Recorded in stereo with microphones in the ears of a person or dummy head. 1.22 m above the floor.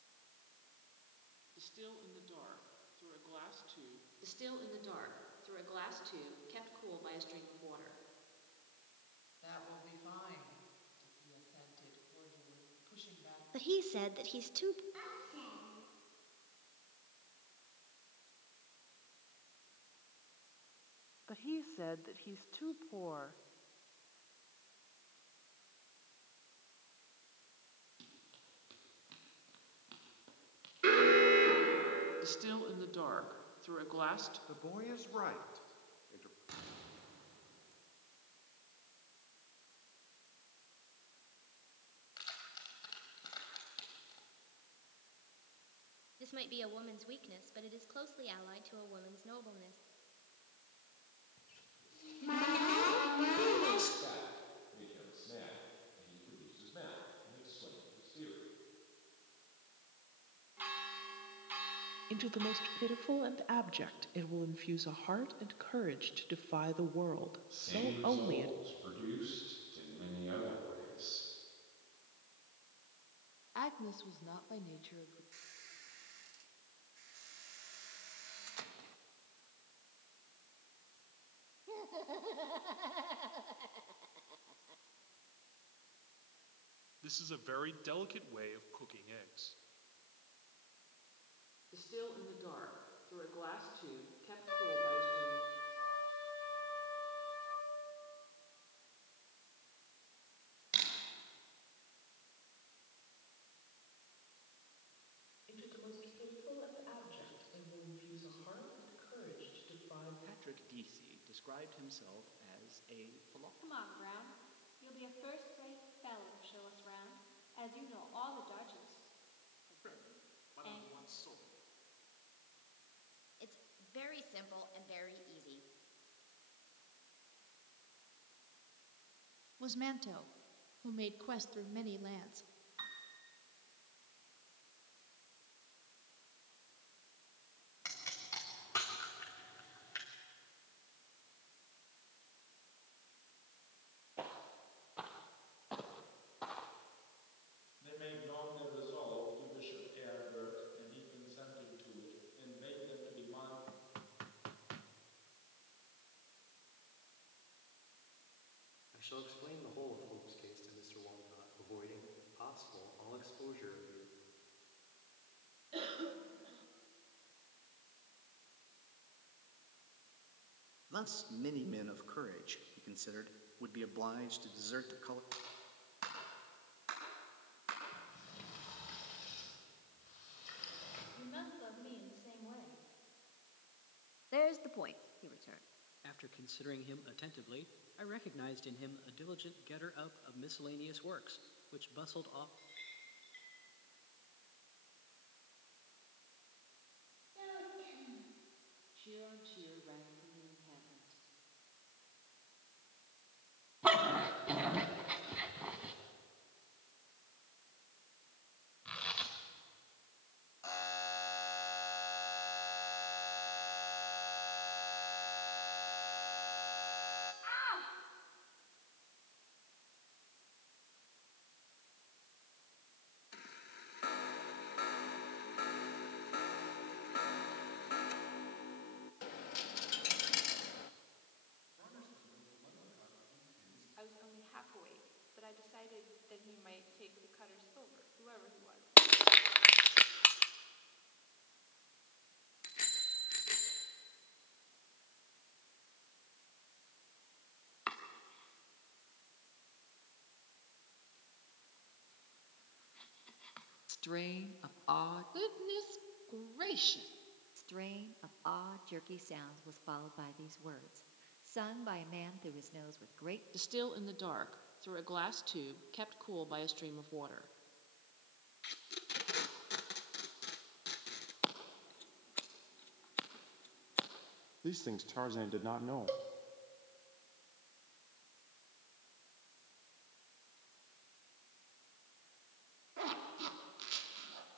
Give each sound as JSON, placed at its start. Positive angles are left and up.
{"t": 1.6, "sound": "a woman speaking", "side_deg": -45, "distance_m": 3.5}
{"t": 4.2, "sound": "a woman speaking", "side_deg": -65, "distance_m": 4.0}
{"t": 9.4, "sound": "a woman speaking", "side_deg": 60, "distance_m": 5.0}
{"t": 13.5, "sound": "a woman speaking", "side_deg": -50, "distance_m": 0.9}
{"t": 14.9, "sound": "a child speaking", "side_deg": -10, "distance_m": 7.0}
{"t": 21.3, "sound": "a woman speaking", "side_deg": 15, "distance_m": 0.7}
{"t": 28.0, "sound": "running footsteps", "side_deg": -75, "distance_m": 8.0}
{"t": 30.8, "sound": "an alarm", "side_deg": -55, "distance_m": 5.5}
{"t": 32.2, "sound": "a woman speaking", "side_deg": -90, "distance_m": 1.9}
{"t": 34.5, "sound": "a man speaking", "side_deg": 50, "distance_m": 1.8}
{"t": 36.5, "sound": "an explosion", "side_deg": -50, "distance_m": 3.5}
{"t": 42.2, "sound": "keys jangling", "side_deg": 20, "distance_m": 4.0}
{"t": 46.2, "sound": "a woman speaking", "side_deg": -50, "distance_m": 1.1}
{"t": 51.4, "sound": "a cupboard door", "side_deg": 50, "distance_m": 2.5}
{"t": 54.0, "sound": "a man speaking", "side_deg": 15, "distance_m": 6.0}
{"t": 60.6, "sound": "a bell", "side_deg": -5, "distance_m": 3.0}
{"t": 62.1, "sound": "a woman speaking", "side_deg": -35, "distance_m": 0.8}
{"t": 67.5, "sound": "a man speaking", "side_deg": -85, "distance_m": 6.0}
{"t": 73.5, "sound": "a woman speaking", "side_deg": 65, "distance_m": 1.1}
{"t": 75.3, "sound": "a squeak", "side_deg": -50, "distance_m": 1.0}
{"t": 81.7, "sound": "laughter", "side_deg": -20, "distance_m": 1.0}
{"t": 87.0, "sound": "a man speaking", "side_deg": -75, "distance_m": 1.0}
{"t": 91.7, "sound": "a woman speaking", "side_deg": 15, "distance_m": 3.0}
{"t": 94.5, "sound": "a trumpet", "side_deg": 50, "distance_m": 8.0}
{"t": 100.7, "sound": "a camera shutter", "side_deg": -50, "distance_m": 4.5}
{"t": 105.5, "sound": "a woman speaking", "side_deg": 50, "distance_m": 6.0}
{"t": 110.2, "sound": "a man speaking", "side_deg": -45, "distance_m": 1.8}
{"t": 113.6, "sound": "a woman speaking", "side_deg": 35, "distance_m": 3.0}
{"t": 119.8, "sound": "a man speaking", "side_deg": 50, "distance_m": 4.0}
{"t": 123.4, "sound": "a woman speaking", "side_deg": 75, "distance_m": 1.4}
{"t": 129.6, "sound": "a woman speaking", "side_deg": -65, "distance_m": 1.0}
{"t": 132.8, "sound": "a piano", "side_deg": -20, "distance_m": 2.5}
{"t": 137.8, "sound": "a pop", "side_deg": 20, "distance_m": 3.0}
{"t": 144.2, "sound": "footsteps", "side_deg": -10, "distance_m": 1.6}
{"t": 147.8, "sound": "a man speaking", "side_deg": 35, "distance_m": 8.0}
{"t": 153.7, "sound": "knocking", "side_deg": -70, "distance_m": 0.9}
{"t": 158.9, "sound": "a man speaking", "side_deg": 55, "distance_m": 4.0}
{"t": 165.7, "sound": "a cough", "side_deg": -35, "distance_m": 2.5}
{"t": 170.9, "sound": "a man speaking", "side_deg": -60, "distance_m": 1.6}
{"t": 175.3, "sound": "a clap", "side_deg": -55, "distance_m": 7.0}
{"t": 177.9, "sound": "a sliding door", "side_deg": 40, "distance_m": 5.0}
{"t": 181.2, "sound": "a woman speaking", "side_deg": 40, "distance_m": 5.5}
{"t": 184.3, "sound": "a woman speaking", "side_deg": 55, "distance_m": 0.8}
{"t": 186.0, "sound": "a man speaking", "side_deg": 65, "distance_m": 1.0}
{"t": 192.6, "sound": "a clink", "side_deg": 5, "distance_m": 10.0}
{"t": 197.3, "sound": "a child speaking", "side_deg": -50, "distance_m": 4.5}
{"t": 198.9, "sound": "a woman speaking", "side_deg": -35, "distance_m": 3.0}
{"t": 203.8, "sound": "a dog barking", "side_deg": -10, "distance_m": 2.5}
{"t": 208.8, "sound": "tearing paper", "side_deg": 10, "distance_m": 2.5}
{"t": 210.6, "sound": "a buzzer", "side_deg": 20, "distance_m": 1.2}
{"t": 217.4, "sound": "a shout", "side_deg": 20, "distance_m": 3.0}
{"t": 223.3, "sound": "a chime", "side_deg": 50, "distance_m": 0.9}
{"t": 229.2, "sound": "a dropped coin", "side_deg": 45, "distance_m": 0.7}
{"t": 231.8, "sound": "a man speaking", "side_deg": -50, "distance_m": 6.5}
{"t": 234.0, "sound": "a woman speaking", "side_deg": 5, "distance_m": 3.5}
{"t": 239.0, "sound": "crushing", "side_deg": 5, "distance_m": 0.6}
{"t": 242.6, "sound": "a bicycle bell", "side_deg": 45, "distance_m": 2.0}
{"t": 247.9, "sound": "chopping", "side_deg": 10, "distance_m": 1.8}
{"t": 253.9, "sound": "a woman speaking", "side_deg": 60, "distance_m": 0.9}
{"t": 255.3, "sound": "a woman speaking", "side_deg": -30, "distance_m": 1.5}
{"t": 257.6, "sound": "a woman speaking", "side_deg": -40, "distance_m": 0.5}
{"t": 263.5, "sound": "a woman speaking", "side_deg": -25, "distance_m": 0.7}
{"t": 268.6, "sound": "tape being pulled", "side_deg": 50, "distance_m": 1.0}
{"t": 271.4, "sound": "scissors", "side_deg": 5, "distance_m": 1.0}
{"t": 274.6, "sound": "a man speaking", "side_deg": -20, "distance_m": 0.6}
{"t": 276.1, "sound": "a cowbell", "side_deg": -15, "distance_m": 2.5}
{"t": 283.0, "sound": "a zipper", "side_deg": -70, "distance_m": 2.5}